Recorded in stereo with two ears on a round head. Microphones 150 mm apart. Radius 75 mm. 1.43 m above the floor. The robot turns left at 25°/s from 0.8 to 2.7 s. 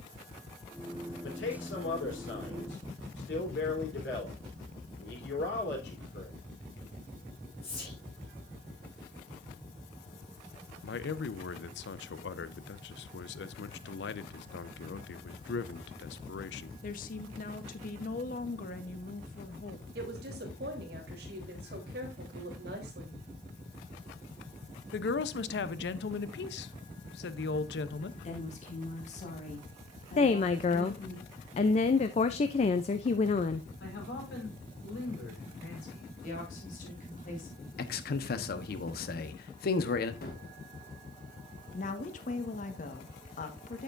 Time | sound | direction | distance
1.2 | a man speaking | 105° left | 4 m
7.6 | whispering | 40° left (ahead or behind) | 4.5 m
10.8 | a man speaking | 75° left (ahead or behind) | 0.7 m
16.8 | a woman speaking | 50° left (ahead or behind) | 1.1 m
19.9 | a woman speaking | 65° right (ahead or behind) | 3.5 m
24.9 | a woman speaking | 70° left (ahead or behind) | 0.8 m
28.2 | a woman speaking | 45° left (ahead or behind) | 2.5 m
30.2 | a woman speaking | 40° left (ahead or behind) | 0.5 m
33.8 | a man speaking | 75° left (ahead or behind) | 5 m
36.2 | a woman speaking | 50° left (ahead or behind) | 4 m
37.8 | a man speaking | 60° left (ahead or behind) | 1.1 m
40.2 | a gunshot | 60° left (ahead or behind) | 1.7 m
41.7 | a woman speaking | 45° left (ahead or behind) | 1.4 m